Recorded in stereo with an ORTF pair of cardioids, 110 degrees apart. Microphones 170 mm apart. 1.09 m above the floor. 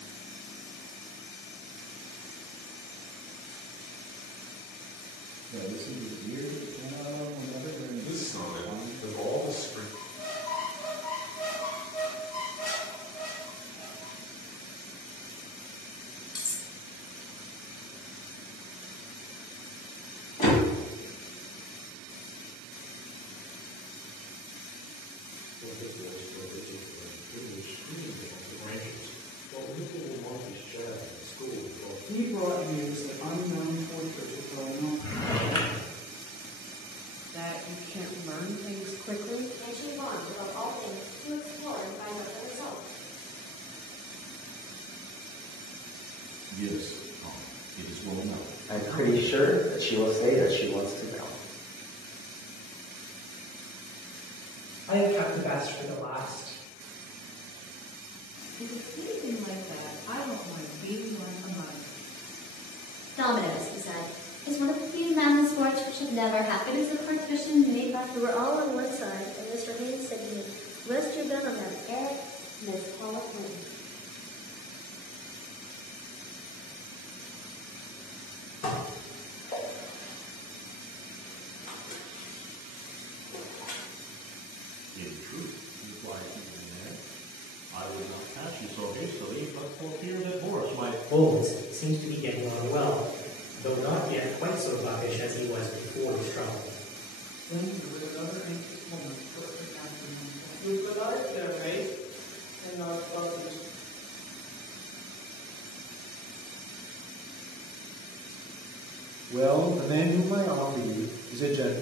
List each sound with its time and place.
5.5 s a man speaking: 65° right, 0.8 m
8.0 s a man speaking: 60° left, 1.1 m
9.9 s a squeak: 45° left, 1.0 m
16.4 s cutlery clinking: 25° left, 0.6 m
20.4 s a door slam: 45° left, 1.3 m
25.6 s a man speaking: 55° left, 1.1 m
32.1 s a woman speaking: 60° left, 1.5 m
35.0 s a drawer: 20° left, 0.8 m
37.3 s a woman speaking: 10° right, 0.6 m
39.6 s a woman speaking: 60° left, 1.7 m
46.5 s a man speaking: 65° right, 0.8 m
48.7 s a man speaking: 20° left, 0.8 m
54.9 s a woman speaking: 65° left, 1.9 m
58.6 s a woman speaking: 35° left, 1.2 m
63.2 s a woman speaking: 70° left, 0.9 m
66.7 s a woman speaking: 70° left, 1.1 m
68.1 s a woman speaking: 5° right, 0.5 m
71.9 s a woman speaking: 40° left, 0.6 m
78.6 s dishes clattering: 50° left, 0.8 m
85.0 s a man speaking: 65° right, 0.8 m
91.1 s a man speaking: 60° left, 1.3 m
97.5 s a man speaking: 55° left, 1.6 m
100.6 s a woman speaking: 60° left, 1.8 m
109.3 s a man speaking: 25° right, 0.5 m